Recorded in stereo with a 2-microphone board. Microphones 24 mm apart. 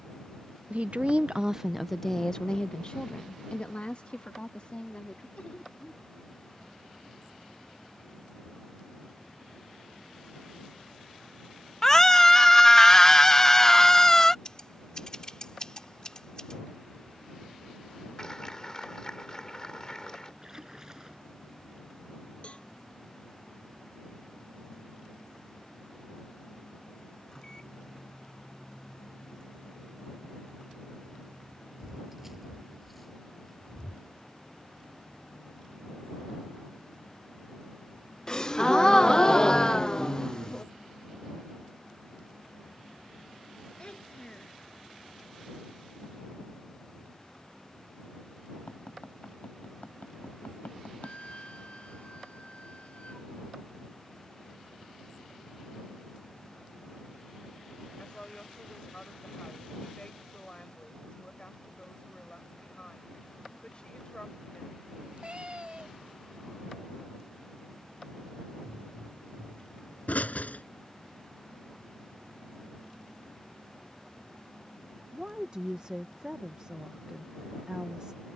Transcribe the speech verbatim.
But he dreamed often of the days when they had been children, and at last he forgot the saying that he could. Out of the house, he begged the landlady to look after those who were left behind, but she interrupted him. Why do you say feather so often, Alice?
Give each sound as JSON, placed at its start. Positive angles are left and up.
{"t": 0.7, "sound": "a woman speaking", "side_deg": -60}
{"t": 5.4, "sound": "laughter", "side_deg": 50}
{"t": 11.8, "sound": "a scream", "side_deg": 20}
{"t": 14.4, "sound": "scissors", "side_deg": 30}
{"t": 18.2, "sound": "a clap", "side_deg": 25}
{"t": 20.4, "sound": "a splash", "side_deg": -25}
{"t": 22.4, "sound": "a cowbell", "side_deg": 50}
{"t": 27.3, "sound": "a microwave", "side_deg": 25}
{"t": 31.8, "sound": "footsteps", "side_deg": -20}
{"t": 38.3, "sound": "a gasp", "side_deg": 30}
{"t": 43.8, "sound": "a child speaking", "side_deg": 40}
{"t": 48.7, "sound": "tapping", "side_deg": 70}
{"t": 51.0, "sound": "a flute", "side_deg": 60}
{"t": 58.0, "sound": "a woman speaking", "side_deg": 40}
{"t": 65.0, "sound": "a cat meowing", "side_deg": -45}
{"t": 68.7, "sound": "a pop", "side_deg": 80}
{"t": 75.1, "sound": "a woman speaking", "side_deg": -35}